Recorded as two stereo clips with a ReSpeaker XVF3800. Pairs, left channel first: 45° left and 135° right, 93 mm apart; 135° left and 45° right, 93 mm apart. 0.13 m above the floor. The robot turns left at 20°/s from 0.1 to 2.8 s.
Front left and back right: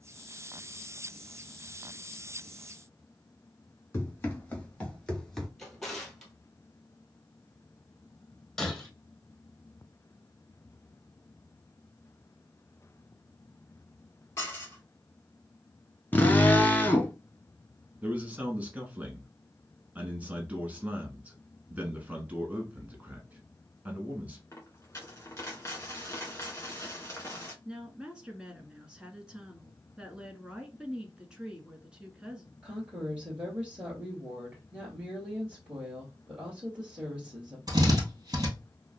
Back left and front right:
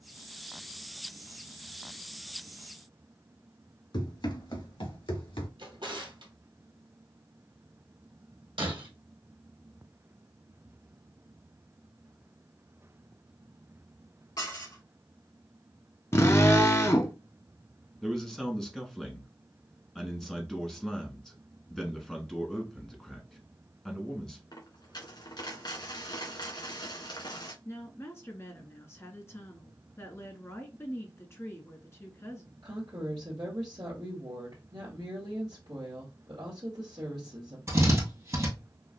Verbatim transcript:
There was a sound of scuffling. An inside door slammed. Then the front door opened a crack, and a woman's... Now, Master Meadow Mouse had a tunnel that led right beneath the tree where the two cousins... Conquerors have ever sought reward, not merely in spoil, but also the services of...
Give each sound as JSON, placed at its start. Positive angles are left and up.
{"t": 3.9, "sound": "running footsteps", "azimuth_deg": 110, "distance_m": 2.5}
{"t": 5.6, "sound": "a drawer", "azimuth_deg": -45, "distance_m": 1.5}
{"t": 8.6, "sound": "breaking glass", "azimuth_deg": -45, "distance_m": 2.0}
{"t": 14.4, "sound": "dishes clattering", "azimuth_deg": 100, "distance_m": 1.9}
{"t": 16.1, "sound": "a drill", "azimuth_deg": 100, "distance_m": 0.7}
{"t": 18.0, "sound": "a man speaking", "azimuth_deg": -150, "distance_m": 1.1}
{"t": 24.5, "sound": "a dropped coin", "azimuth_deg": 105, "distance_m": 2.0}
{"t": 27.6, "sound": "a woman speaking", "azimuth_deg": 155, "distance_m": 1.2}
{"t": 32.6, "sound": "a woman speaking", "azimuth_deg": -65, "distance_m": 1.9}
{"t": 37.7, "sound": "a drill", "azimuth_deg": -100, "distance_m": 1.9}